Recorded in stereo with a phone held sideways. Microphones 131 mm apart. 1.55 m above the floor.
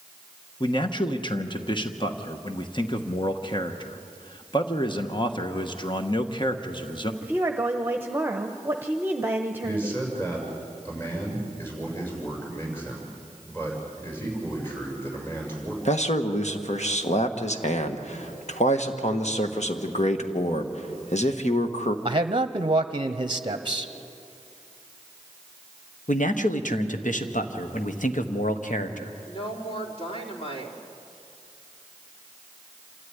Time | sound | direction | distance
0.6 | a man speaking | 40° left (ahead or behind) | 1.1 m
7.2 | a woman speaking | 15° right (ahead or behind) | 0.9 m
9.6 | a man speaking | 20° left (ahead or behind) | 6.5 m
15.8 | a man speaking | 60° left (ahead or behind) | 1.4 m
22.1 | a man speaking | 35° right (ahead or behind) | 0.8 m
26.1 | a man speaking | 80° left | 1.2 m
29.3 | a woman speaking | 50° left (ahead or behind) | 3.5 m